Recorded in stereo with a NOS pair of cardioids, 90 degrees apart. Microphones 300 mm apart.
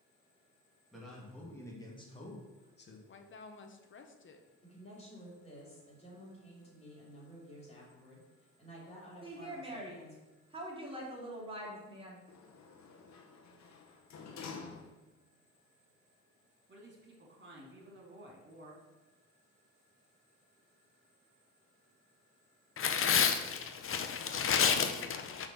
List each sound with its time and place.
0.9 s a man speaking: straight ahead, 2.5 m; by 3.0 s 40° left, 1.5 m
3.1 s a woman speaking: 40° left, 1.2 m
4.6 s a woman speaking: 20° left, 4 m
9.2 s a woman speaking: 15° right, 3 m
12.3 s a sliding door: 65° left, 1.3 m
16.7 s a woman speaking: 35° right, 3 m
22.8 s tearing paper: 45° left, 0.8 m